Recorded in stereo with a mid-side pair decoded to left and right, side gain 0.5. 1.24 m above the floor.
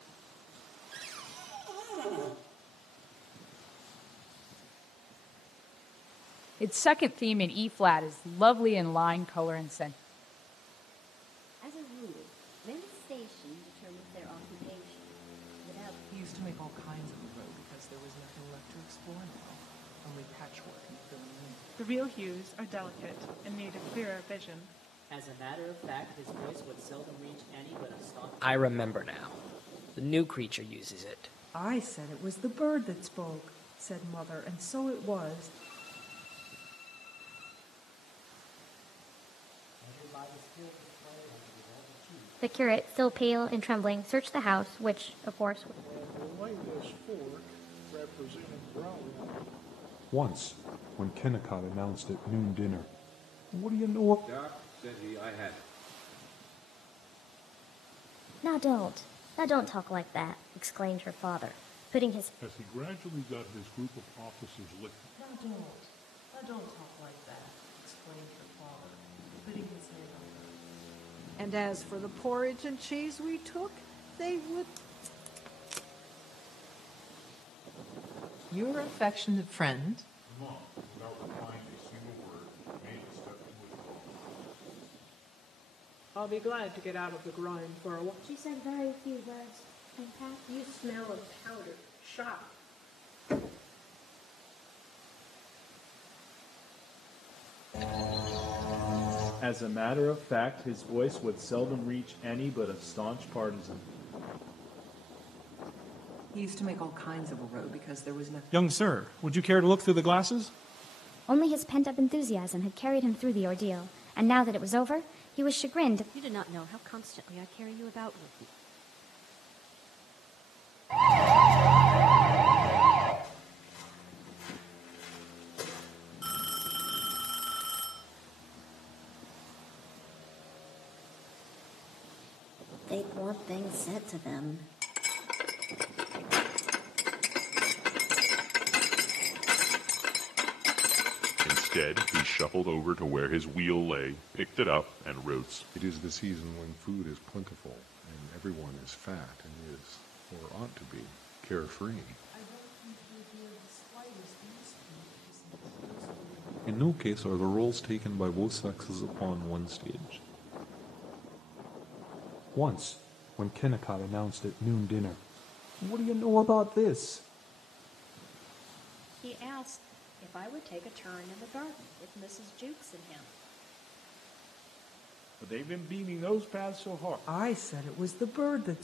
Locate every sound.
0.9 s a cupboard door: 70° right, 4.5 m
6.6 s a woman speaking: 20° left, 0.6 m
11.6 s a woman speaking: 40° right, 1.7 m
16.1 s a woman speaking: 55° right, 1.9 m
21.8 s a woman speaking: 10° right, 1.7 m
25.1 s a man speaking: 60° right, 3 m
28.4 s a man speaking: 20° left, 0.8 m
31.5 s a woman speaking: 5° right, 2.5 m
35.6 s a violin: 50° left, 5 m
39.8 s a man speaking: 65° left, 8 m
42.4 s a woman speaking: 20° right, 0.6 m
45.8 s a man speaking: 65° right, 2.5 m
50.1 s a man speaking: 45° left, 0.7 m
54.3 s a man speaking: 55° right, 3.5 m
58.4 s a woman speaking: 55° left, 0.7 m
62.4 s a man speaking: 10° left, 1.2 m
65.2 s a woman speaking: 65° left, 8.5 m
71.4 s a woman speaking: 25° right, 0.7 m
74.8 s tape being pulled: 30° right, 0.9 m
78.5 s a woman speaking: straight ahead, 1.3 m
80.3 s a man speaking: 65° left, 8 m
86.2 s a woman speaking: 35° left, 3 m
88.2 s a woman speaking: 60° left, 3 m
90.5 s a woman speaking: 65° left, 4 m
93.3 s knocking: 20° left, 2.5 m
97.7 s a bird: 60° left, 9 m
99.4 s a man speaking: 25° left, 1.2 m
106.3 s a woman speaking: 45° right, 3 m
108.5 s a man speaking: 10° right, 0.7 m
111.3 s a woman speaking: straight ahead, 0.9 m
116.1 s a woman speaking: 65° right, 0.8 m
120.9 s a siren: 50° right, 4 m
123.2 s footsteps: 70° left, 9.5 m
126.2 s a phone ringing: straight ahead, 1.4 m
132.9 s a woman speaking: 10° left, 2.5 m
134.8 s cutlery clinking: 55° left, 1.1 m
141.4 s a man speaking: 30° right, 0.8 m
145.8 s a man speaking: 45° right, 0.9 m
152.3 s a woman speaking: 60° left, 7 m
156.7 s a man speaking: straight ahead, 1.1 m
162.6 s a man speaking: 30° left, 0.7 m
169.2 s a woman speaking: 5° left, 2.5 m
175.4 s a man speaking: 15° right, 1.5 m
177.3 s a woman speaking: 40° left, 1.6 m